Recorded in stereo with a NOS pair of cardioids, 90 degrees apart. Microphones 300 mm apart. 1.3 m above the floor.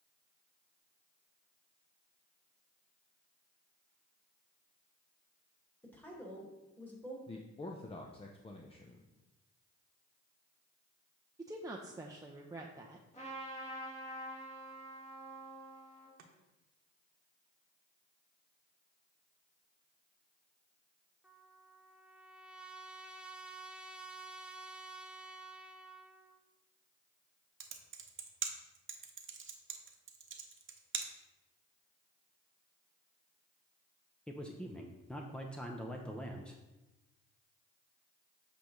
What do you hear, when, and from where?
5.8 s a woman speaking: 5° left, 2 m
7.3 s a man speaking: 20° left, 0.7 m
11.4 s a woman speaking: 10° right, 0.6 m
13.1 s a trumpet: 20° left, 2 m
16.2 s chopping: 70° right, 1.1 m
21.2 s a trumpet: 5° right, 0.5 m
27.6 s typing on a keyboard: 45° right, 0.9 m
34.3 s a man speaking: 5° left, 0.6 m